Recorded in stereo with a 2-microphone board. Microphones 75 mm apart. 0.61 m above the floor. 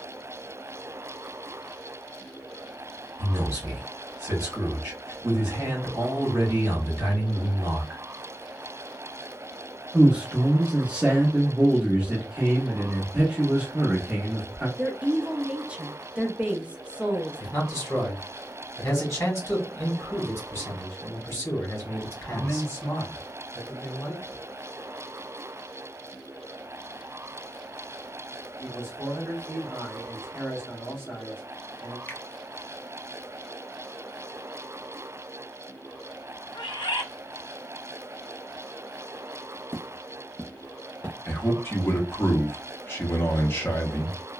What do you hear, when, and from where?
3.2 s a man speaking: 30° right (ahead or behind), 1.3 m
9.9 s a man speaking: 15° right (ahead or behind), 0.7 m
14.8 s a woman speaking: 15° right (ahead or behind), 0.7 m
17.4 s a man speaking: 30° left (ahead or behind), 1.5 m
22.4 s a man speaking: 25° left (ahead or behind), 1.6 m
28.6 s a man speaking: 35° right (ahead or behind), 1.3 m
32.1 s a finger snap: 25° left (ahead or behind), 0.5 m
36.5 s a bird: 85° left, 0.6 m
39.7 s footsteps: 25° right (ahead or behind), 0.7 m; by 41.1 s 25° left (ahead or behind), 1.1 m
41.3 s a man speaking: 30° left (ahead or behind), 0.6 m